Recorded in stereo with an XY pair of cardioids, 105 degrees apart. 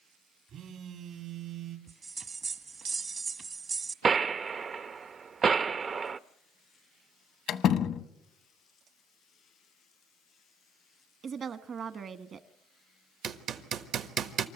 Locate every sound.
0.5 s a phone buzzing: 70° right, 2.5 m
1.9 s a bell: 40° right, 1.0 m
4.0 s a gunshot: 40° right, 0.7 m
7.5 s a door slam: 65° left, 0.9 m
11.2 s a woman speaking: 50° right, 1.4 m
13.2 s hammering: 65° right, 1.3 m